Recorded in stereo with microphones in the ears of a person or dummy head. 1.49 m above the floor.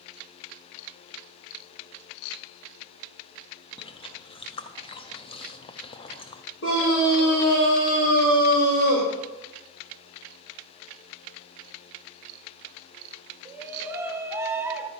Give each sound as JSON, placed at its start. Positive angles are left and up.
{"t": 3.8, "sound": "chewing", "side_deg": 25, "distance_m": 0.5}
{"t": 6.6, "sound": "a scream", "side_deg": 70, "distance_m": 5.0}
{"t": 13.4, "sound": "a shout", "side_deg": -15, "distance_m": 0.7}